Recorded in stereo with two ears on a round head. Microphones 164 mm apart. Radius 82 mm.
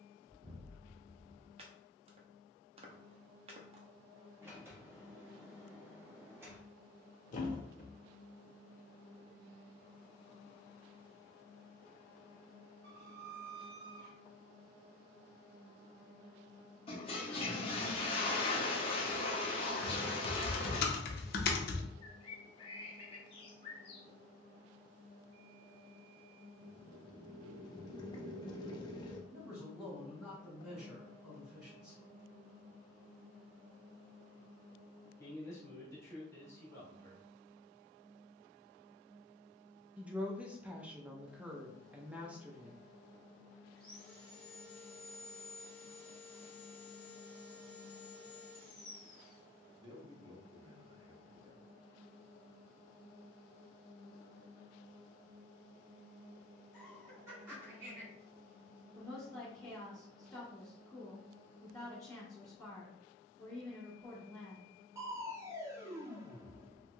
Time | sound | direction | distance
0.3 | an explosion | 30° right (ahead or behind) | 0.7 m
1.6 | chopping | 30° right (ahead or behind) | 0.5 m
4.4 | a sliding door | 15° right (ahead or behind) | 1.2 m
7.3 | a thud | 45° left (ahead or behind) | 0.7 m
12.8 | a squeak | 60° right (ahead or behind) | 1.5 m
16.9 | a toilet flushing | 30° left (ahead or behind) | 0.8 m
19.8 | typing on a keyboard | 55° left (ahead or behind) | 0.6 m
22.0 | a bird | 30° left (ahead or behind) | 0.7 m
26.6 | boiling | 25° left (ahead or behind) | 0.6 m
29.3 | a man speaking | 5° right (ahead or behind) | 1.7 m
35.2 | a man speaking | 15° left (ahead or behind) | 1.4 m
40.0 | a woman speaking | 5° right (ahead or behind) | 0.5 m
43.8 | sawing | centre (ahead or behind) | 1.2 m
49.8 | a man speaking | 25° right (ahead or behind) | 0.8 m
56.7 | laughter | 15° right (ahead or behind) | 1.5 m
59.0 | a woman speaking | 15° left (ahead or behind) | 1.7 m
65.0 | crushing | 15° right (ahead or behind) | 0.6 m